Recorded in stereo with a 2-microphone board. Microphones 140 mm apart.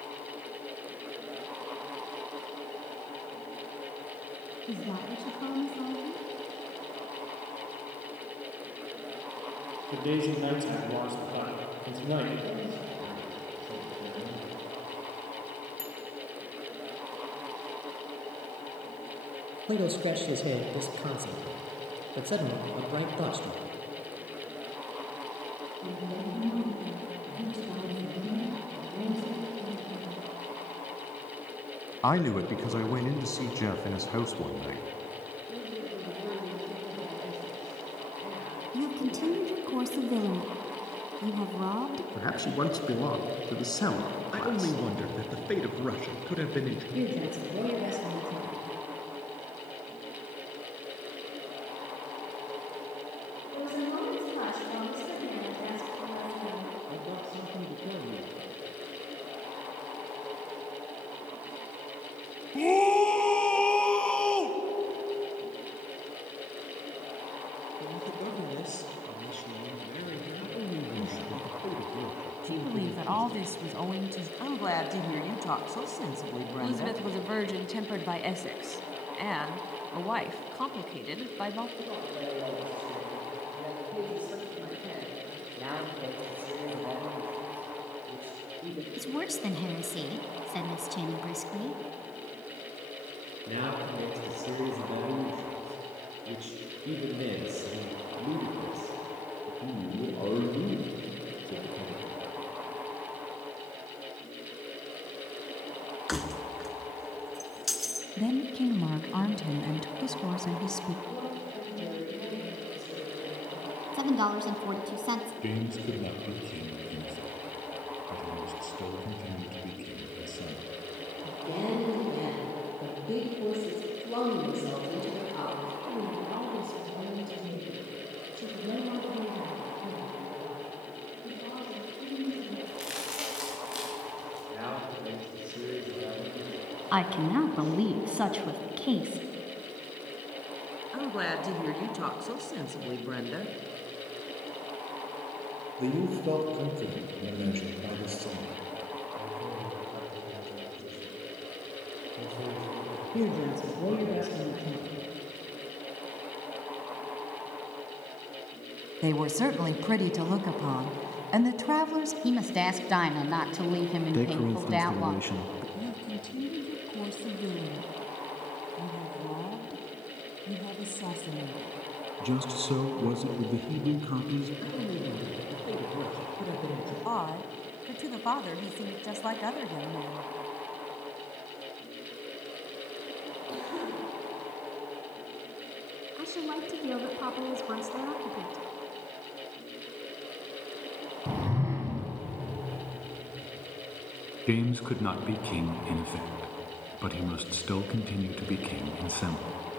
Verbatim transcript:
Is that what you call mythology? The days and nights I've lost the hut, and tonight it is. Plato scratched his head disconsolately, but suddenly a bright thought struck him. I knew it because I went in to see Jeff in his house one night. You have continued your course of villainy. You have robbed... Perhaps you once belonged to the Selma. I only wondered that the fate of Russia could have been injured. Here, Johnson, roll your rest on the table. There was a moment's hush while Mister Hammond asked for my phone. I've got something to tell you. This was owing to... I'm glad to hear you talk so sensibly, Brenda. Elizabeth was a virgin tempered by Essex, and a wife complicated by both. It's worse than heresy, said Miss Channing briskly. Now commenced a series of allusions, which even men seem ludicrous. Who are you? said the King. Then King Mark armed him and took his horse and his spear. Seven dollars and forty-two cents. James could not be king of anything, but he must still continue to be king of his son. Again and again, the big horses flung themselves into the power. Oh, all this was going to me. She could no longer be happy. Now commenced the series of allegations. I cannot believe such was the case. I'm glad to hear you talk so sensibly, Brenda. The youth felt comforted in a measure by this song. Here, Johnson, roll your rest on the table. They were certainly pretty to look upon, and the travelers... He must ask Dinah not to leave him in Take painful doubt long. You have robbed, you have assassinated. Just so was it with the Hebrew copies. Odd, but to the father he seemed just like other young men. I should like to feel that Papa was once their occupant. James could not be king in effect, but he must still continue to be king in symbol.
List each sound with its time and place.
4.7 s a woman speaking: 35° left (ahead or behind), 1.6 m
9.9 s a man speaking: 75° right (ahead or behind), 5.5 m
12.4 s a man speaking: 70° right (ahead or behind), 8 m
15.8 s a bicycle bell: centre (ahead or behind), 4.5 m
19.7 s a man speaking: 40° right (ahead or behind), 2.5 m
25.8 s a woman speaking: centre (ahead or behind), 8 m
32.0 s a man speaking: 25° left (ahead or behind), 1.2 m
35.5 s a woman speaking: 25° left (ahead or behind), 5 m
38.7 s a woman speaking: 25° right (ahead or behind), 1.5 m
42.1 s a man speaking: 30° left (ahead or behind), 2 m
44.3 s a man speaking: 5° left (ahead or behind), 2.5 m
46.9 s a woman speaking: 65° right (ahead or behind), 5.5 m
53.5 s a woman speaking: 65° left (ahead or behind), 8 m
56.9 s a man speaking: 60° right (ahead or behind), 2.5 m
62.5 s a scream: 5° left (ahead or behind), 1.6 m
67.8 s a man speaking: 60° left (ahead or behind), 3 m
70.4 s a man speaking: 50° left (ahead or behind), 1.9 m
72.4 s a woman speaking: 15° right (ahead or behind), 1.1 m
74.4 s a woman speaking: 25° left (ahead or behind), 1.6 m
76.6 s a woman speaking: centre (ahead or behind), 1.1 m
81.8 s a man speaking: 10° right (ahead or behind), 9.5 m
85.6 s a man speaking: 15° right (ahead or behind), 6.5 m
88.9 s a woman speaking: centre (ahead or behind), 1.4 m
93.5 s a man speaking: 55° right (ahead or behind), 3 m
99.6 s a man speaking: 35° left (ahead or behind), 4.5 m
106.1 s keys jangling: centre (ahead or behind), 1.3 m
108.2 s a woman speaking: 5° left (ahead or behind), 1.0 m
111.0 s a woman speaking: 25° left (ahead or behind), 8.5 m
113.9 s a woman speaking: 35° right (ahead or behind), 1.4 m
115.4 s a man speaking: 70° left (ahead or behind), 3 m
121.2 s a woman speaking: 20° left (ahead or behind), 6 m
125.7 s a woman speaking: 80° right, 7 m
131.2 s a woman speaking: 80° left, 7 m
132.7 s a crack: 5° right (ahead or behind), 8.5 m
134.5 s a man speaking: 10° right (ahead or behind), 9 m
136.9 s a woman speaking: 10° right (ahead or behind), 1.7 m
140.9 s a woman speaking: 5° left (ahead or behind), 2 m
145.8 s a man speaking: 45° right (ahead or behind), 4 m
149.2 s a man speaking: 45° right (ahead or behind), 8.5 m
153.1 s a woman speaking: 50° left (ahead or behind), 3.5 m
159.0 s a woman speaking: 25° right (ahead or behind), 1.1 m
162.2 s a woman speaking: 5° right (ahead or behind), 1.3 m
164.1 s a man speaking: 15° left (ahead or behind), 1.3 m
165.8 s a woman speaking: 35° left (ahead or behind), 1.5 m
172.2 s a man speaking: 45° right (ahead or behind), 2.0 m
174.6 s a man speaking: 35° left (ahead or behind), 3.5 m
177.1 s a woman speaking: 20° left (ahead or behind), 1.1 m
183.5 s a cough: 10° right (ahead or behind), 7.5 m
186.2 s a woman speaking: 20° right (ahead or behind), 1.6 m
191.3 s a whoosh: 20° right (ahead or behind), 1.5 m
194.5 s a man speaking: 10° left (ahead or behind), 1.6 m